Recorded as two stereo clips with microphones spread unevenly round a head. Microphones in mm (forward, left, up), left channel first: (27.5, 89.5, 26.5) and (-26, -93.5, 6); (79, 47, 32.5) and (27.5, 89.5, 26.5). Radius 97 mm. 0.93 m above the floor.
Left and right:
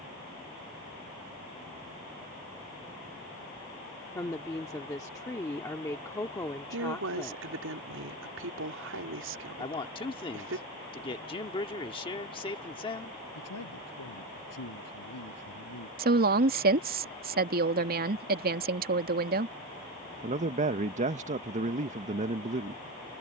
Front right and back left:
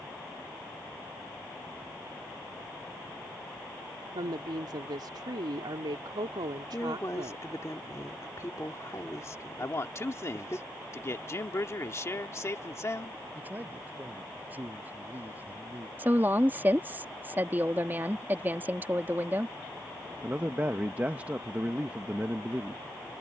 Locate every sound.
4.2 s a woman speaking: 150° left
6.7 s a woman speaking: 105° right
9.6 s a man speaking: 5° left
13.3 s a man speaking: 75° left
16.0 s a woman speaking: 150° right
20.2 s a man speaking: 150° right